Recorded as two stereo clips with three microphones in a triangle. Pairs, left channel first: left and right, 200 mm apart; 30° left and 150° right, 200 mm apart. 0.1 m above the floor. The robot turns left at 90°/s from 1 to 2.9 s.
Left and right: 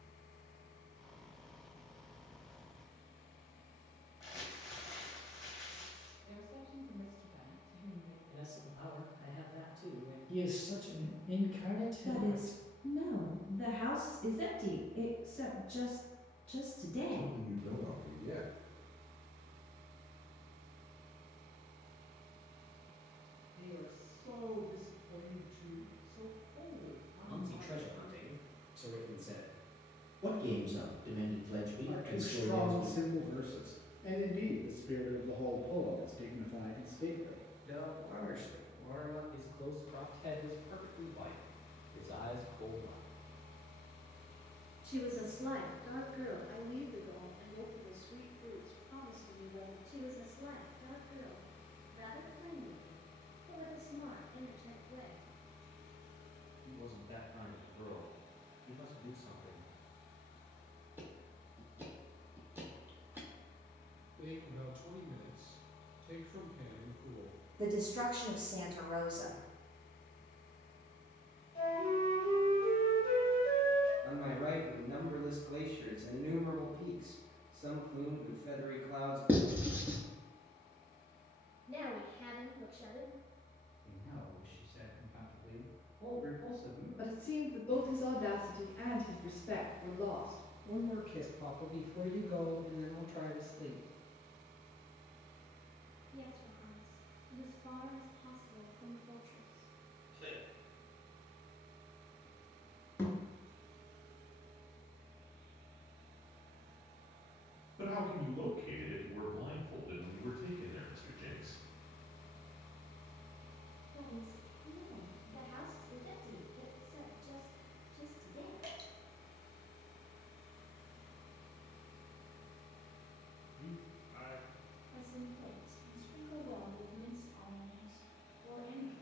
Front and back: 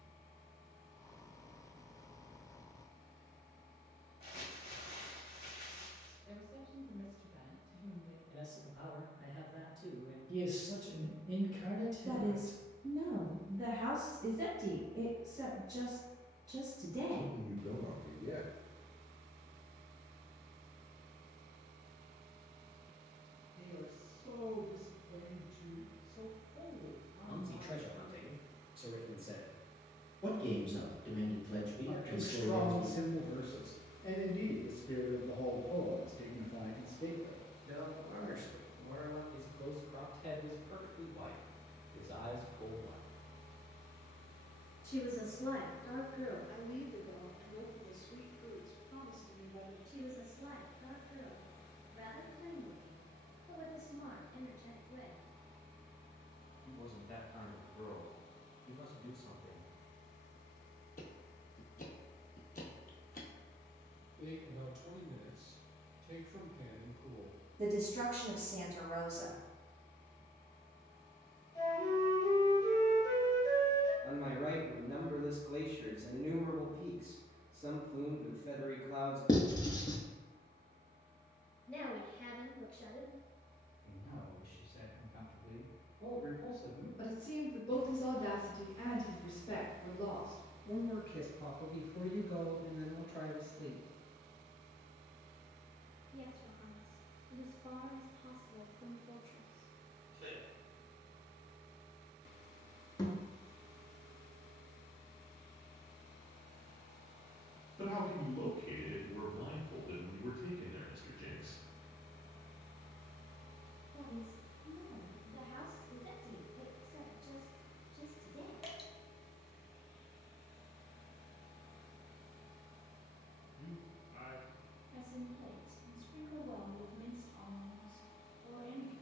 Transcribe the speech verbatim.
Innocent power. I have that too, right? He is such an incarnate That hypocrite. is... No, the house is empty, except just... just today. Something you don't offer yet. They are so disappointed too. So wholly Bounty treasure hunting, Turrican said. What games of do any pledge be? I think strong, simple verses. And indeed, the spirit of the whole poem is dignified and stately. No, largely. Mortimer, his close-cropped head was perfectly white, his eyes coal-black. She was a slight, dark girl. I leave the gold and go for the sweet fruits promised to me by the... She was a slight, dark girl, rather plain-looking, but with a smart, energetic way. He wasn't that kind of a girl. We must do something. Bake about twenty minutes. Take from pan and cool. The Destruction of Santa Rosa. On my right were numberless glaciers and innumerable peaks, some plumed with feathery clouds. Now we have him, Bookshelton. We know, she said contemptibly. All repulsive. But it seemed that both his audacity and his respect were lost. One more kiss, Papa, before you go, and then I'll try to sleep. Yes, Your Highness. And as far as possible from the fortress. Sit. But how can you locate it if you were blindfolded when you were taken there, Mister Jinx? That is... No, the house is empty, except just... just today. You... I... I some paste and sprinkle well with minced almonds, or any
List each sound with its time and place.
4.2 s crumpling: straight behind, 1.7 m
6.2 s a woman speaking: 70° right, 1.8 m
8.3 s a man speaking: 55° right, 1.4 m
10.3 s a man speaking: straight behind, 1.5 m
12.1 s a woman speaking: 170° left, 1.6 m
17.1 s a man speaking: 135° right, 1.7 m
23.6 s a woman speaking: 55° right, 2.0 m
27.3 s a man speaking: 170° right, 1.9 m
30.2 s a man speaking: 50° right, 1.3 m
31.9 s a man speaking: 40° left, 1.1 m
37.6 s a man speaking: 175° left, 1.1 m
39.3 s a man speaking: 125° right, 1.8 m
44.8 s a woman speaking: 15° right, 1.1 m
46.5 s a woman speaking: 15° left, 1.1 m
49.9 s a woman speaking: 90° right, 1.6 m
56.6 s a man speaking: 55° right, 1.5 m
61.0 s ticking: 10° right, 0.6 m
64.2 s a man speaking: 160° right, 1.7 m
67.6 s a woman speaking: 145° right, 1.4 m
71.5 s a flute: 80° left, 0.9 m
74.0 s a man speaking: 140° right, 1.7 m
79.3 s writing: 20° right, 0.5 m
81.7 s a woman speaking: 50° right, 1.4 m
83.8 s a man speaking: 170° right, 1.9 m
87.0 s a woman speaking: 25° left, 1.2 m
90.7 s a woman speaking: 100° left, 1.1 m
96.1 s a woman speaking: 120° right, 1.5 m
100.1 s a man speaking: 170° right, 1.7 m
103.0 s a thud: 35° left, 0.6 m
107.8 s a man speaking: 125° right, 1.6 m
113.9 s a woman speaking: 135° right, 1.3 m
118.6 s dripping: 60° right, 0.6 m
123.6 s a man speaking: 35° left, 1.4 m
124.9 s a woman speaking: 150° right, 1.8 m